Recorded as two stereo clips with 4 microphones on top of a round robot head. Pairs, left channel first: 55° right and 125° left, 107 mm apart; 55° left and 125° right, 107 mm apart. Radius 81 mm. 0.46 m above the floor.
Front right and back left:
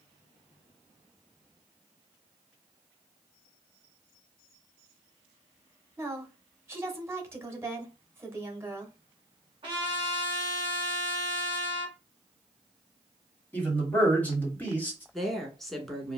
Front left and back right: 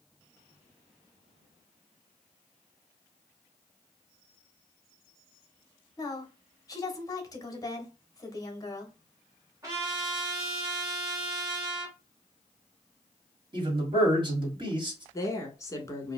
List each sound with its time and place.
6.0 s a woman speaking: 75° left, 1.0 m
9.6 s a trumpet: 175° left, 1.2 m
13.5 s a man speaking: 120° right, 1.6 m
15.1 s a woman speaking: 35° left, 1.2 m